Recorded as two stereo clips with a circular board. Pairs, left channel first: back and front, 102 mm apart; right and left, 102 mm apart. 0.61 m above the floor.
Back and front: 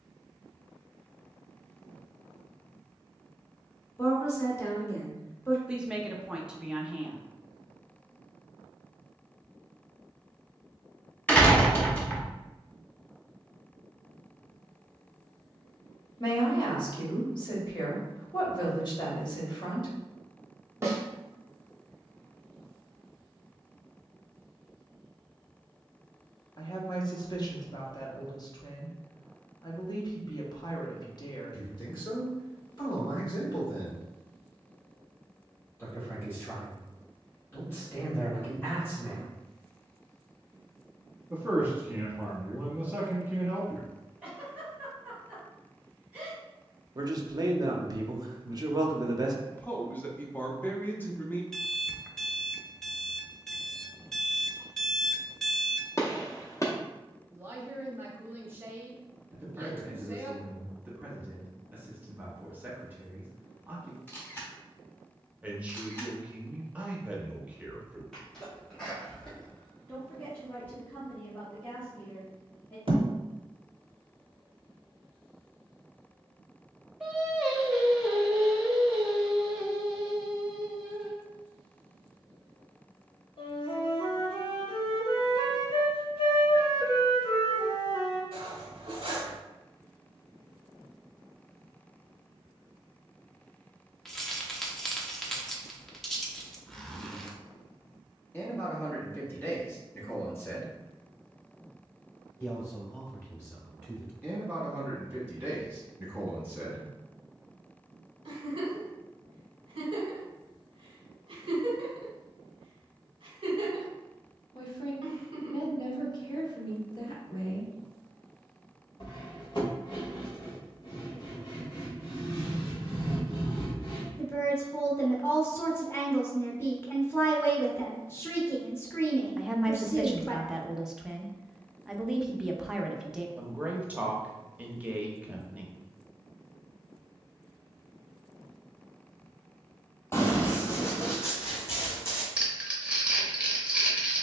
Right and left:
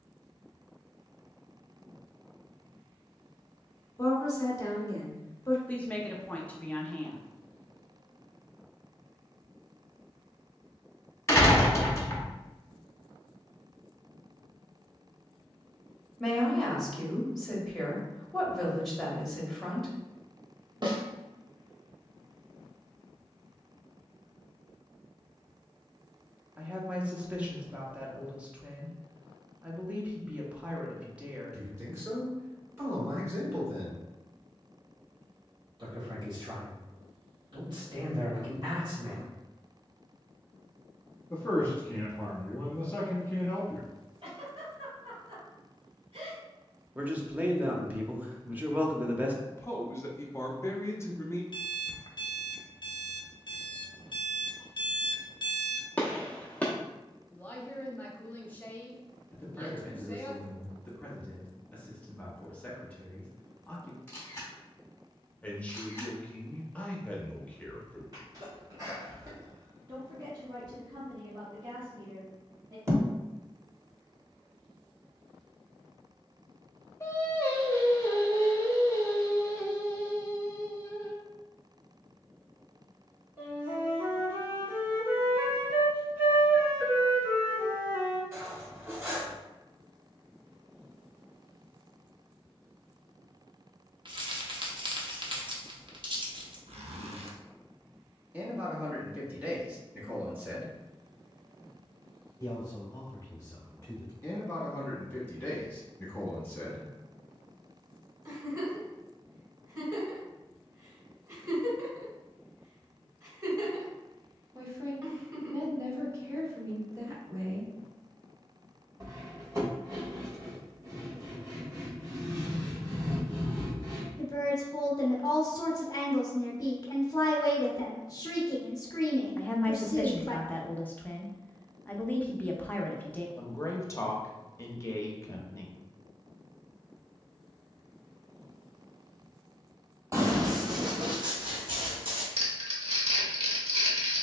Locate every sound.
4.0 s a woman speaking: 130° right, 1.0 m
5.7 s a woman speaking: 60° right, 0.6 m
11.3 s a door slam: 120° right, 0.8 m
16.2 s a woman speaking: straight behind, 1.3 m
20.8 s a snare drum: 60° left, 0.8 m
26.6 s a woman speaking: 160° left, 0.9 m
31.5 s a man speaking: 150° left, 1.9 m
35.8 s a man speaking: 120° left, 1.7 m
41.3 s a man speaking: 45° right, 1.1 m
44.2 s a giggle: 75° left, 1.9 m
47.0 s a man speaking: 25° left, 0.7 m
49.5 s a man speaking: 125° right, 0.6 m
51.5 s an alarm clock: 95° right, 0.5 m
56.0 s a gunshot: 155° right, 0.8 m
57.3 s a woman speaking: 40° right, 0.8 m
59.3 s a man speaking: 35° right, 1.1 m
64.1 s a camera shutter: 125° right, 1.0 m
65.4 s a man speaking: 45° right, 0.8 m
68.1 s a sneeze: 100° left, 1.1 m
69.9 s a woman speaking: 115° left, 1.1 m
72.9 s a thud: 30° left, 0.8 m
77.0 s singing: 80° right, 0.8 m
83.4 s a flute: 155° left, 1.1 m
88.3 s cutlery clinking: 25° left, 1.0 m
94.0 s keys jangling: 95° left, 0.7 m
96.7 s a zipper: 95° left, 0.6 m
98.3 s a man speaking: 145° left, 1.0 m
102.4 s a man speaking: 120° right, 1.2 m
104.2 s a man speaking: 45° right, 1.2 m
108.2 s a giggle: 30° left, 1.5 m
114.5 s a woman speaking: 145° left, 1.4 m
119.0 s cutlery clinking: 140° left, 1.4 m
124.2 s a woman speaking: 125° right, 0.9 m
129.4 s a woman speaking: 70° right, 0.5 m
133.4 s a woman speaking: 60° right, 0.7 m
140.1 s running footsteps: 130° left, 0.8 m; by 142.3 s 115° left, 1.8 m
142.4 s crumpling: 80° left, 0.8 m